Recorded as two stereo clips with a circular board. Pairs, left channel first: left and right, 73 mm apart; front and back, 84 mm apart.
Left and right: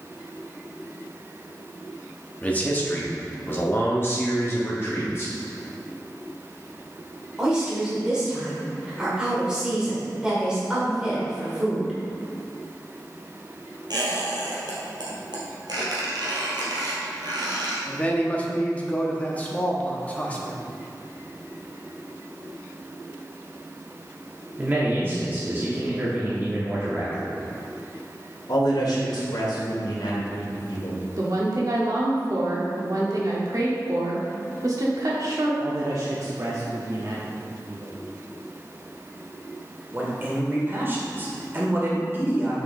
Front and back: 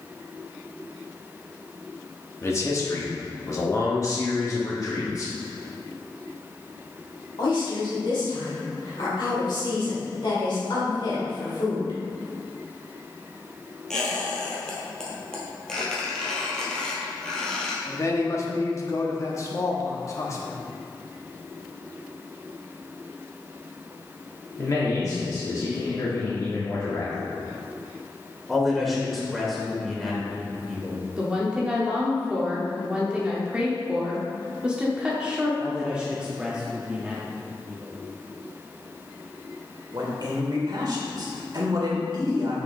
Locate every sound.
2.4 s a man speaking: 30° left, 1.2 m; by 5.3 s 45° left, 2.5 m
7.4 s a woman speaking: 10° right, 2.5 m
13.9 s a squeak: 80° right, 2 m
17.9 s a man speaking: 30° left, 1.0 m
24.6 s a man speaking: 35° right, 1.3 m
28.5 s a man speaking: 90° left, 1.9 m
31.2 s a woman speaking: 105° right, 1.7 m
35.6 s a man speaking: 105° right, 0.8 m
39.9 s a man speaking: 145° right, 2.0 m